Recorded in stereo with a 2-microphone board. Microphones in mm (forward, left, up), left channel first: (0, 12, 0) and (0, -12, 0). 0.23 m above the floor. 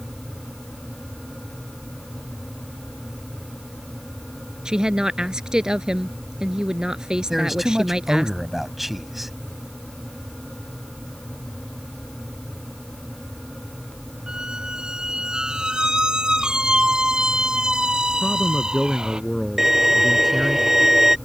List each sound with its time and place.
4.7 s a woman speaking: 30° right (ahead or behind)
7.3 s a man speaking: 10° right (ahead or behind)
14.3 s a squeak: 35° right (ahead or behind)
18.2 s a man speaking: 15° left (ahead or behind)
19.6 s a violin: 15° right (ahead or behind)